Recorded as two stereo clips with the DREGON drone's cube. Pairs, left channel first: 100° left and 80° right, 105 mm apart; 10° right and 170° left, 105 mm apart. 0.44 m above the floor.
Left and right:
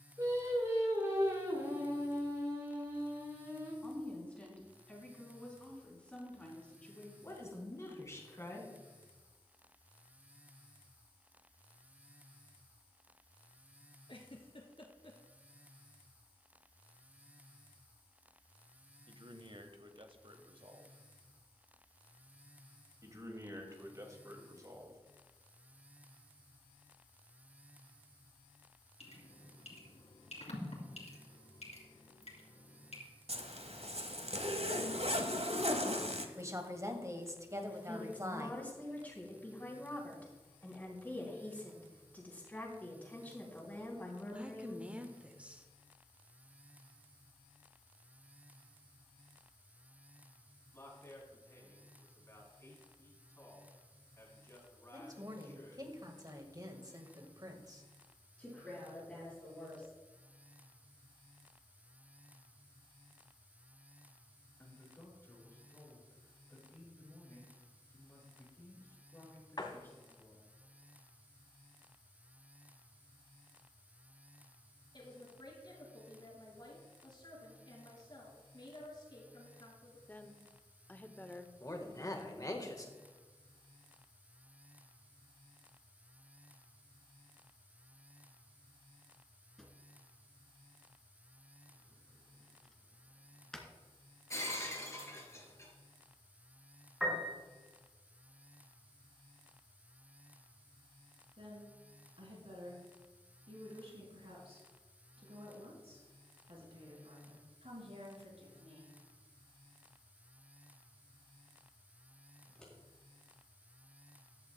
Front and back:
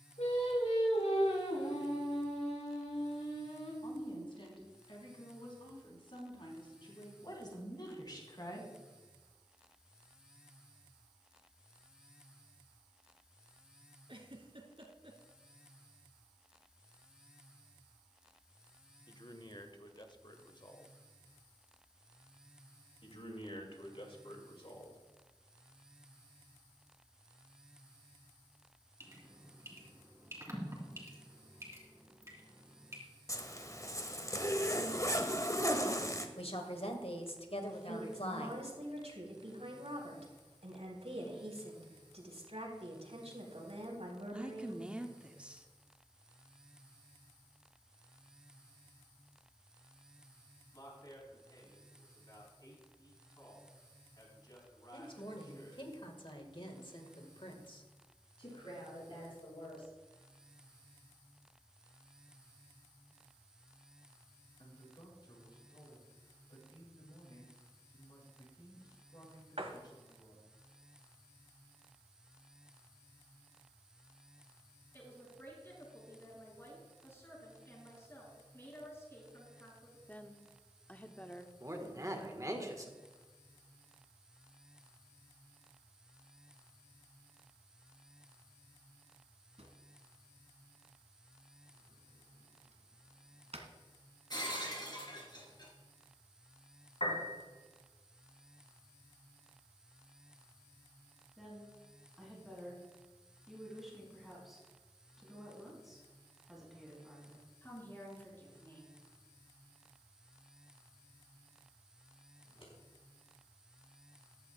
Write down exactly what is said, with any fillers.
On the instant, every girl was offered some kind of situation. What is the matter? She cried. He drew near to a desperate resolve. He drew near to a desperate resolve. We shall present these together with our reply. Felix modestly retreated behind Robert, and Antheia hastened to distract the attention of the lamb by murmuring, I command this. Locklear companion was about eight feet tall, having just arrived. Next morning, King Katsai again sent for the prince. Too crowded, that is the worst. And the doctor was told that in the morning he must begin scrubbing the edge of the floor. It was with great difficulty that my wife, the servant, and myself made our escape from the conflict. Then I had better. More than that, I'm anxious. Then I had better. You would wish me, perhaps, to go at once? Hesitated Arthur. Come here and forgive me.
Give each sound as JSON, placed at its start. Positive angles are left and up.
{"t": 0.2, "sound": "singing", "azimuth_deg": -15, "distance_m": 3.5}
{"t": 3.8, "sound": "a woman speaking", "azimuth_deg": 20, "distance_m": 4.5}
{"t": 7.2, "sound": "a woman speaking", "azimuth_deg": 35, "distance_m": 3.0}
{"t": 14.1, "sound": "a giggle", "azimuth_deg": 135, "distance_m": 1.8}
{"t": 19.1, "sound": "a man speaking", "azimuth_deg": -50, "distance_m": 1.5}
{"t": 23.0, "sound": "a man speaking", "azimuth_deg": -30, "distance_m": 2.5}
{"t": 29.0, "sound": "dripping", "azimuth_deg": 105, "distance_m": 3.0}
{"t": 33.3, "sound": "a zipper", "azimuth_deg": -70, "distance_m": 1.2}
{"t": 36.4, "sound": "a woman speaking", "azimuth_deg": -20, "distance_m": 1.8}
{"t": 37.7, "sound": "a woman speaking", "azimuth_deg": 175, "distance_m": 3.5}
{"t": 44.3, "sound": "a woman speaking", "azimuth_deg": -130, "distance_m": 0.9}
{"t": 50.7, "sound": "a man speaking", "azimuth_deg": 35, "distance_m": 4.0}
{"t": 54.9, "sound": "a woman speaking", "azimuth_deg": -35, "distance_m": 2.0}
{"t": 58.4, "sound": "a woman speaking", "azimuth_deg": 20, "distance_m": 6.0}
{"t": 64.6, "sound": "a man speaking", "azimuth_deg": 30, "distance_m": 6.0}
{"t": 69.6, "sound": "a door slam", "azimuth_deg": 145, "distance_m": 1.7}
{"t": 74.9, "sound": "a woman speaking", "azimuth_deg": 55, "distance_m": 5.5}
{"t": 80.1, "sound": "a woman speaking", "azimuth_deg": 45, "distance_m": 0.9}
{"t": 81.6, "sound": "a man speaking", "azimuth_deg": 130, "distance_m": 1.7}
{"t": 89.6, "sound": "a drawer", "azimuth_deg": -175, "distance_m": 1.5}
{"t": 94.3, "sound": "breaking glass", "azimuth_deg": 35, "distance_m": 2.5}
{"t": 97.0, "sound": "a piano", "azimuth_deg": 5, "distance_m": 4.5}
{"t": 101.4, "sound": "a woman speaking", "azimuth_deg": -105, "distance_m": 4.0}
{"t": 107.6, "sound": "a woman speaking", "azimuth_deg": -80, "distance_m": 5.5}
{"t": 112.5, "sound": "scissors", "azimuth_deg": 15, "distance_m": 4.5}